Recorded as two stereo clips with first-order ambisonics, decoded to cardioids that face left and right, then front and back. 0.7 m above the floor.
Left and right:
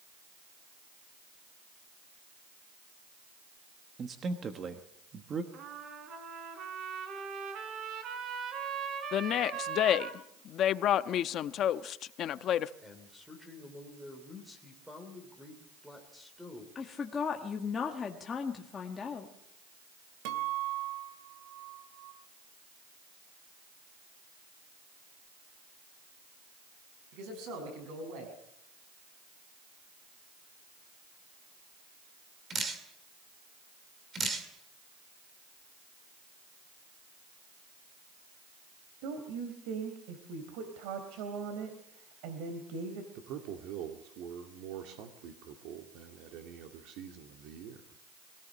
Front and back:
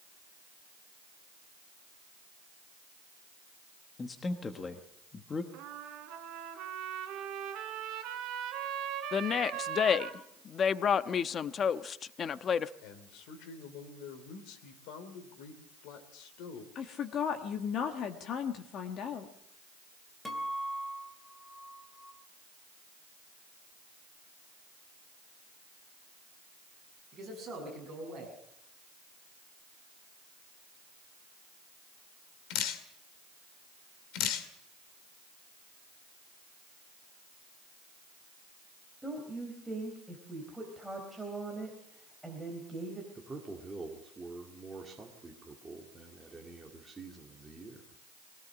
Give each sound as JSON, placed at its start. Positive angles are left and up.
{"t": 4.0, "sound": "a man speaking", "azimuth_deg": -55, "distance_m": 1.2}
{"t": 5.5, "sound": "a trumpet", "azimuth_deg": -140, "distance_m": 3.0}
{"t": 9.1, "sound": "a woman speaking", "azimuth_deg": 55, "distance_m": 0.7}
{"t": 12.8, "sound": "a man speaking", "azimuth_deg": 0, "distance_m": 3.0}
{"t": 16.8, "sound": "a woman speaking", "azimuth_deg": 30, "distance_m": 1.5}
{"t": 20.2, "sound": "a guitar", "azimuth_deg": -80, "distance_m": 2.5}
{"t": 27.1, "sound": "a man speaking", "azimuth_deg": -110, "distance_m": 7.5}
{"t": 32.5, "sound": "dripping", "azimuth_deg": -25, "distance_m": 2.5}
{"t": 39.0, "sound": "a woman speaking", "azimuth_deg": -95, "distance_m": 3.5}
{"t": 43.1, "sound": "a man speaking", "azimuth_deg": -100, "distance_m": 2.0}